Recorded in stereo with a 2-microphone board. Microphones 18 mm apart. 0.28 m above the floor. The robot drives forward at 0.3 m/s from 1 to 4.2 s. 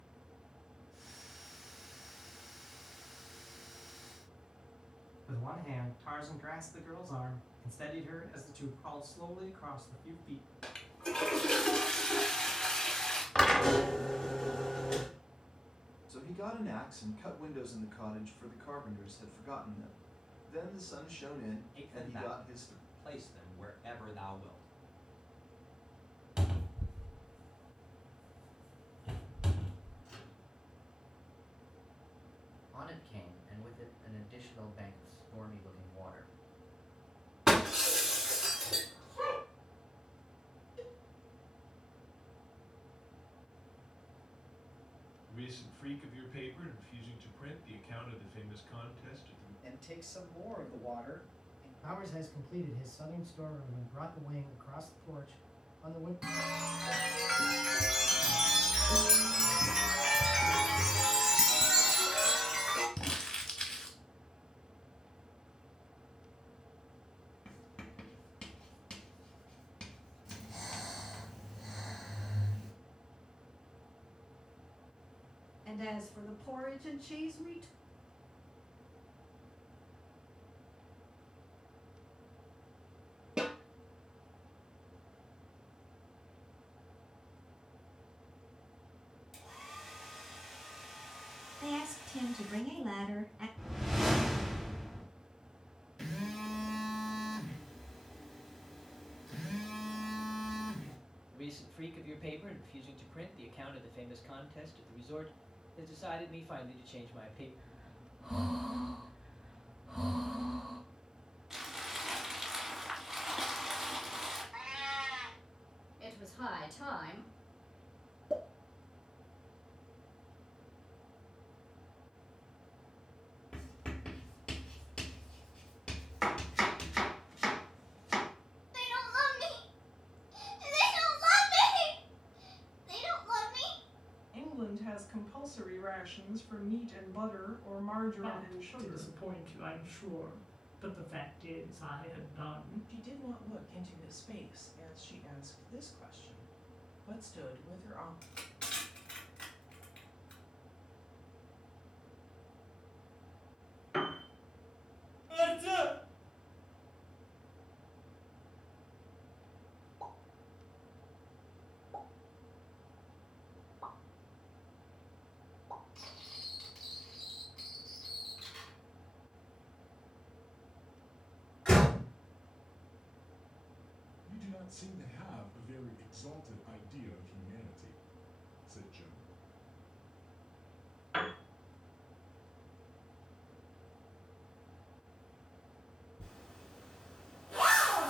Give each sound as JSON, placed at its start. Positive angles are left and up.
{"t": 5.3, "sound": "a man speaking", "side_deg": 40, "distance_m": 2.5}
{"t": 10.6, "sound": "a toilet flushing", "side_deg": 45, "distance_m": 0.6}
{"t": 13.3, "sound": "a drill", "side_deg": 35, "distance_m": 0.7}
{"t": 16.1, "sound": "a man speaking", "side_deg": 40, "distance_m": 1.5}
{"t": 21.7, "sound": "a man speaking", "side_deg": 35, "distance_m": 1.3}
{"t": 26.4, "sound": "a cupboard door", "side_deg": -45, "distance_m": 0.6}
{"t": 30.1, "sound": "a microwave", "side_deg": 55, "distance_m": 1.7}
{"t": 32.7, "sound": "a man speaking", "side_deg": 10, "distance_m": 1.5}
{"t": 37.5, "sound": "breaking glass", "side_deg": -20, "distance_m": 1.4}
{"t": 40.8, "sound": "a cowbell", "side_deg": 40, "distance_m": 1.9}
{"t": 45.3, "sound": "a man speaking", "side_deg": 20, "distance_m": 1.6}
{"t": 49.6, "sound": "a man speaking", "side_deg": 30, "distance_m": 1.2}
{"t": 51.8, "sound": "a man speaking", "side_deg": 35, "distance_m": 2.5}
{"t": 56.2, "sound": "a chime", "side_deg": -30, "distance_m": 1.0}
{"t": 63.0, "sound": "crumpling", "side_deg": 50, "distance_m": 0.8}
{"t": 67.5, "sound": "writing", "side_deg": 65, "distance_m": 1.1}
{"t": 70.2, "sound": "breathing", "side_deg": -5, "distance_m": 1.8}
{"t": 75.7, "sound": "a woman speaking", "side_deg": 45, "distance_m": 2.0}
{"t": 83.4, "sound": "a snare drum", "side_deg": -40, "distance_m": 0.9}
{"t": 89.3, "sound": "a hair dryer", "side_deg": -5, "distance_m": 1.8}
{"t": 91.6, "sound": "a woman speaking", "side_deg": -30, "distance_m": 1.0}
{"t": 93.6, "sound": "a whoosh", "side_deg": -20, "distance_m": 1.5}
{"t": 96.0, "sound": "a phone buzzing", "side_deg": 15, "distance_m": 0.7}
{"t": 101.3, "sound": "a man speaking", "side_deg": 15, "distance_m": 0.9}
{"t": 107.6, "sound": "breathing", "side_deg": -20, "distance_m": 0.9}
{"t": 111.5, "sound": "crumpling", "side_deg": -20, "distance_m": 1.2}
{"t": 114.5, "sound": "a cat meowing", "side_deg": -60, "distance_m": 0.6}
{"t": 116.0, "sound": "a woman speaking", "side_deg": -5, "distance_m": 0.9}
{"t": 118.3, "sound": "a pop", "side_deg": -30, "distance_m": 1.1}
{"t": 123.5, "sound": "writing", "side_deg": 55, "distance_m": 1.5}
{"t": 126.2, "sound": "chopping", "side_deg": 5, "distance_m": 1.3}
{"t": 128.7, "sound": "crying", "side_deg": 40, "distance_m": 1.8}
{"t": 134.3, "sound": "a woman speaking", "side_deg": -5, "distance_m": 1.9}
{"t": 138.2, "sound": "a woman speaking", "side_deg": -15, "distance_m": 1.9}
{"t": 142.9, "sound": "a woman speaking", "side_deg": 50, "distance_m": 2.0}
{"t": 148.2, "sound": "crushing", "side_deg": 75, "distance_m": 1.4}
{"t": 153.9, "sound": "a piano", "side_deg": 5, "distance_m": 0.8}
{"t": 155.3, "sound": "a scream", "side_deg": 20, "distance_m": 1.2}
{"t": 160.0, "sound": "a pop", "side_deg": 55, "distance_m": 1.6}
{"t": 165.9, "sound": "cutlery clinking", "side_deg": 20, "distance_m": 1.3}
{"t": 171.7, "sound": "a door slam", "side_deg": 45, "distance_m": 2.0}
{"t": 174.3, "sound": "a man speaking", "side_deg": 15, "distance_m": 0.9}
{"t": 181.1, "sound": "a piano", "side_deg": 25, "distance_m": 1.1}
{"t": 186.2, "sound": "a zipper", "side_deg": 60, "distance_m": 0.8}